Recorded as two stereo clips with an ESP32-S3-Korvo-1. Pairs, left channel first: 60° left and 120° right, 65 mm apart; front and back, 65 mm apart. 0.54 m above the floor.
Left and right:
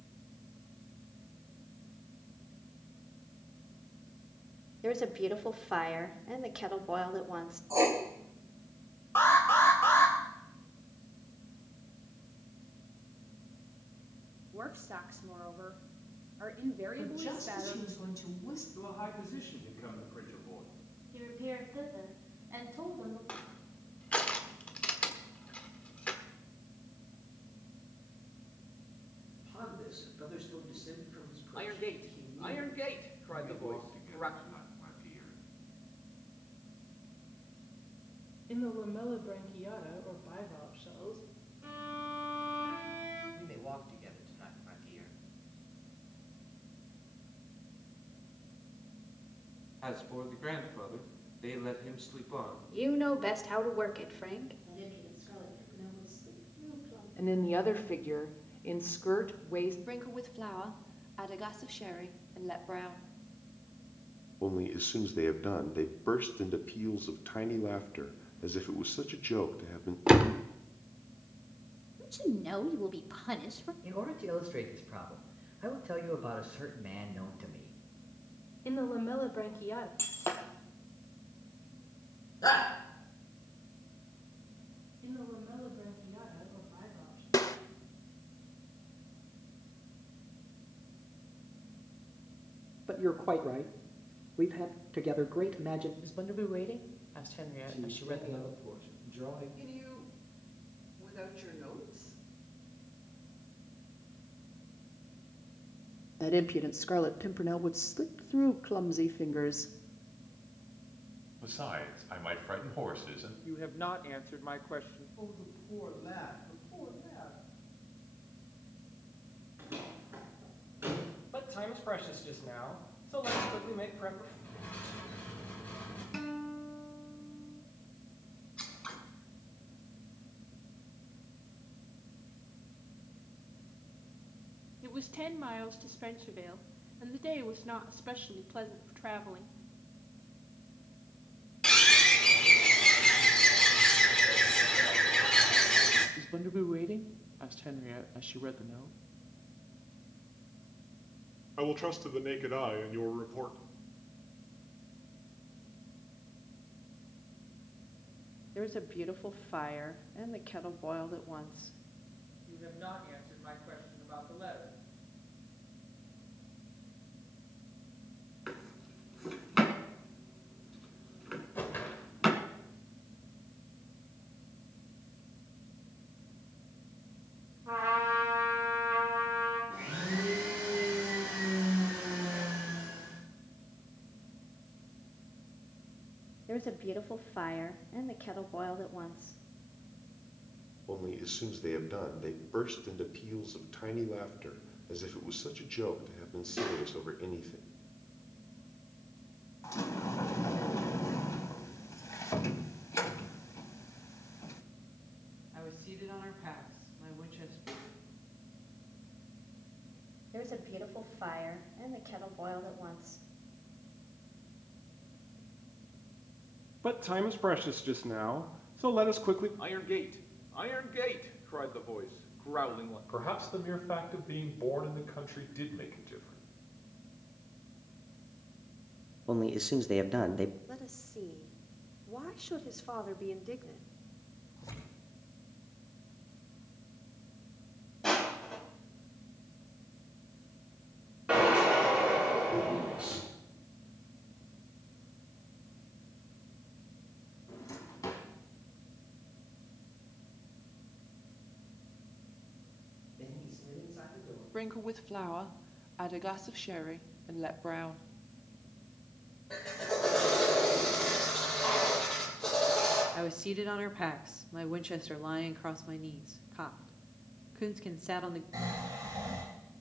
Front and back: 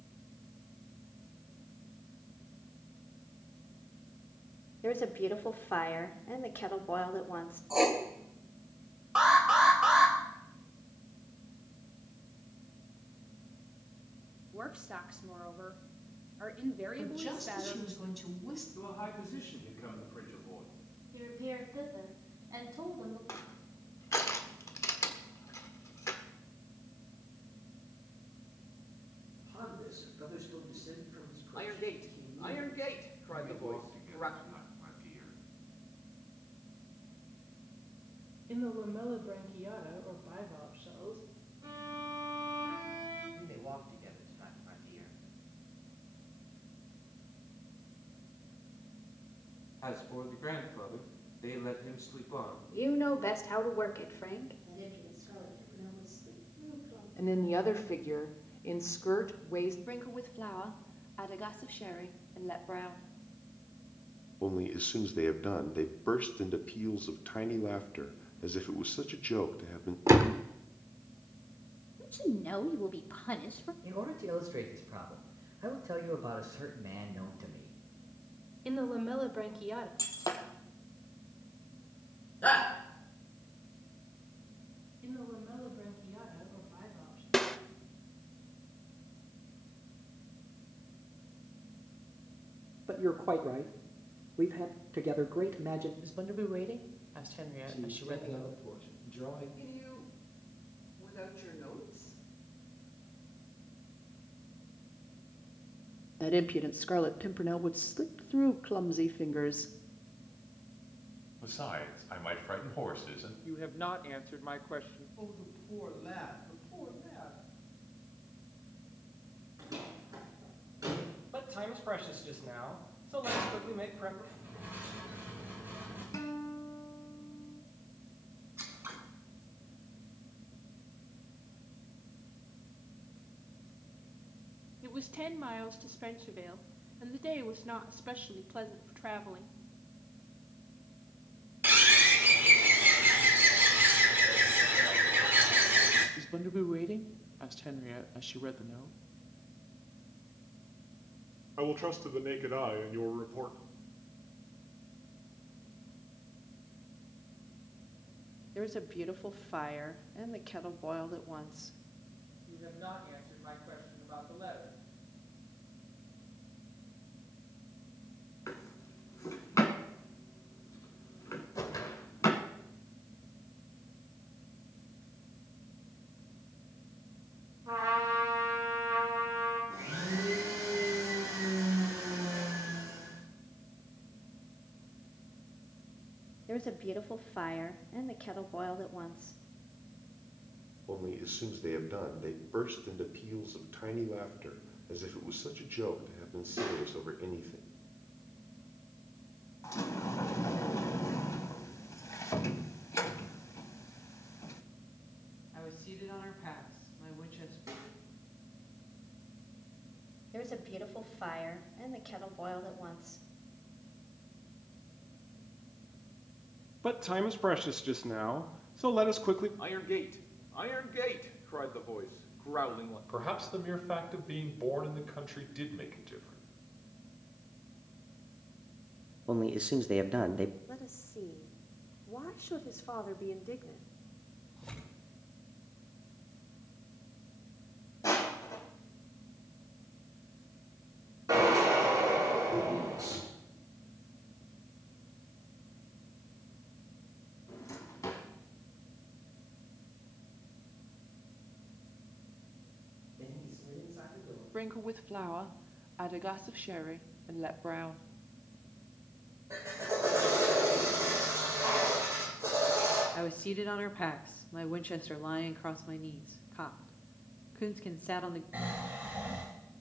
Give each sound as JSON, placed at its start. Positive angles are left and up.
{"t": 4.8, "sound": "a woman speaking", "azimuth_deg": -45, "distance_m": 1.3}
{"t": 7.7, "sound": "writing", "azimuth_deg": -100, "distance_m": 3.0}
{"t": 9.2, "sound": "an alarm", "azimuth_deg": 105, "distance_m": 3.5}
{"t": 14.5, "sound": "a woman speaking", "azimuth_deg": -115, "distance_m": 1.0}
{"t": 17.0, "sound": "a woman speaking", "azimuth_deg": 90, "distance_m": 4.5}
{"t": 18.8, "sound": "a man speaking", "azimuth_deg": 35, "distance_m": 4.5}
{"t": 21.1, "sound": "a woman speaking", "azimuth_deg": -170, "distance_m": 5.5}
{"t": 23.3, "sound": "crushing", "azimuth_deg": -5, "distance_m": 1.4}
{"t": 29.4, "sound": "a man speaking", "azimuth_deg": 165, "distance_m": 9.5}
{"t": 31.6, "sound": "a man speaking", "azimuth_deg": 10, "distance_m": 2.0}
{"t": 33.3, "sound": "a man speaking", "azimuth_deg": 115, "distance_m": 4.0}
{"t": 38.5, "sound": "a woman speaking", "azimuth_deg": 130, "distance_m": 1.9}
{"t": 41.6, "sound": "a violin", "azimuth_deg": 180, "distance_m": 7.0}
{"t": 43.4, "sound": "a man speaking", "azimuth_deg": 155, "distance_m": 3.5}
{"t": 49.8, "sound": "a man speaking", "azimuth_deg": -25, "distance_m": 4.0}
{"t": 52.7, "sound": "a woman speaking", "azimuth_deg": -30, "distance_m": 1.7}
{"t": 54.6, "sound": "a woman speaking", "azimuth_deg": 175, "distance_m": 8.0}
{"t": 57.2, "sound": "a woman speaking", "azimuth_deg": 15, "distance_m": 1.2}
{"t": 59.9, "sound": "a woman speaking", "azimuth_deg": -20, "distance_m": 1.4}
{"t": 64.4, "sound": "a man speaking", "azimuth_deg": 40, "distance_m": 1.1}
{"t": 70.1, "sound": "a door slam", "azimuth_deg": 170, "distance_m": 1.2}
{"t": 72.0, "sound": "a woman speaking", "azimuth_deg": -30, "distance_m": 1.1}
{"t": 73.8, "sound": "a man speaking", "azimuth_deg": 175, "distance_m": 1.7}
{"t": 78.7, "sound": "a woman speaking", "azimuth_deg": 100, "distance_m": 1.7}
{"t": 80.0, "sound": "breaking glass", "azimuth_deg": 15, "distance_m": 1.9}
{"t": 82.4, "sound": "a shout", "azimuth_deg": 60, "distance_m": 6.0}
{"t": 85.0, "sound": "a woman speaking", "azimuth_deg": -120, "distance_m": 5.5}
{"t": 87.3, "sound": "a snare drum", "azimuth_deg": 80, "distance_m": 0.6}
{"t": 92.9, "sound": "a man speaking", "azimuth_deg": 175, "distance_m": 1.0}
{"t": 96.0, "sound": "a woman speaking", "azimuth_deg": 120, "distance_m": 1.6}
{"t": 97.7, "sound": "a man speaking", "azimuth_deg": -70, "distance_m": 4.5}
{"t": 99.6, "sound": "a woman speaking", "azimuth_deg": -50, "distance_m": 6.0}
{"t": 106.2, "sound": "a woman speaking", "azimuth_deg": 50, "distance_m": 0.9}
{"t": 111.4, "sound": "a man speaking", "azimuth_deg": -60, "distance_m": 2.5}
{"t": 113.4, "sound": "a woman speaking", "azimuth_deg": 40, "distance_m": 0.8}
{"t": 115.2, "sound": "a man speaking", "azimuth_deg": 75, "distance_m": 4.5}
{"t": 119.6, "sound": "a door slam", "azimuth_deg": -170, "distance_m": 5.5}
{"t": 121.3, "sound": "a man speaking", "azimuth_deg": 115, "distance_m": 3.0}
{"t": 123.2, "sound": "a rattle", "azimuth_deg": 125, "distance_m": 9.0}
{"t": 126.1, "sound": "a guitar", "azimuth_deg": -30, "distance_m": 1.7}
{"t": 128.6, "sound": "scissors", "azimuth_deg": 135, "distance_m": 3.0}
{"t": 134.8, "sound": "a woman speaking", "azimuth_deg": -150, "distance_m": 0.9}
{"t": 141.6, "sound": "a bird", "azimuth_deg": 135, "distance_m": 1.6}
{"t": 146.2, "sound": "a woman speaking", "azimuth_deg": -100, "distance_m": 0.8}
{"t": 151.6, "sound": "a man speaking", "azimuth_deg": 155, "distance_m": 1.4}
{"t": 158.6, "sound": "a woman speaking", "azimuth_deg": 85, "distance_m": 0.8}
{"t": 162.5, "sound": "a woman speaking", "azimuth_deg": 175, "distance_m": 7.0}
{"t": 168.5, "sound": "a drawer", "azimuth_deg": -30, "distance_m": 2.0}
{"t": 171.6, "sound": "a whoosh", "azimuth_deg": 5, "distance_m": 1.7}
{"t": 177.7, "sound": "a trumpet", "azimuth_deg": -165, "distance_m": 6.0}
{"t": 179.7, "sound": "a blender", "azimuth_deg": 175, "distance_m": 7.5}
{"t": 186.5, "sound": "a woman speaking", "azimuth_deg": 45, "distance_m": 0.7}
{"t": 190.9, "sound": "a man speaking", "azimuth_deg": 135, "distance_m": 1.8}
{"t": 196.6, "sound": "a snare drum", "azimuth_deg": 160, "distance_m": 10.0}
{"t": 199.6, "sound": "a sliding door", "azimuth_deg": 30, "distance_m": 0.7}
{"t": 205.5, "sound": "a woman speaking", "azimuth_deg": -60, "distance_m": 4.0}
{"t": 207.7, "sound": "a snare drum", "azimuth_deg": 155, "distance_m": 4.0}
{"t": 210.3, "sound": "a woman speaking", "azimuth_deg": -85, "distance_m": 2.0}
{"t": 216.8, "sound": "a man speaking", "azimuth_deg": -110, "distance_m": 0.8}
{"t": 219.6, "sound": "a man speaking", "azimuth_deg": 20, "distance_m": 1.3}
{"t": 223.1, "sound": "a man speaking", "azimuth_deg": 95, "distance_m": 2.5}
{"t": 229.3, "sound": "a man speaking", "azimuth_deg": 175, "distance_m": 0.7}
{"t": 230.7, "sound": "a woman speaking", "azimuth_deg": -20, "distance_m": 1.1}
{"t": 234.6, "sound": "tearing paper", "azimuth_deg": 80, "distance_m": 9.5}
{"t": 238.0, "sound": "crushing", "azimuth_deg": -25, "distance_m": 3.5}
{"t": 241.3, "sound": "a drill", "azimuth_deg": 170, "distance_m": 8.0}
{"t": 247.5, "sound": "a drawer", "azimuth_deg": 30, "distance_m": 3.0}
{"t": 253.2, "sound": "a man speaking", "azimuth_deg": 145, "distance_m": 8.5}
{"t": 254.5, "sound": "a woman speaking", "azimuth_deg": 145, "distance_m": 0.7}
{"t": 259.5, "sound": "a drill", "azimuth_deg": 140, "distance_m": 7.5}
{"t": 263.1, "sound": "a woman speaking", "azimuth_deg": -50, "distance_m": 0.7}
{"t": 268.5, "sound": "snoring", "azimuth_deg": -125, "distance_m": 8.5}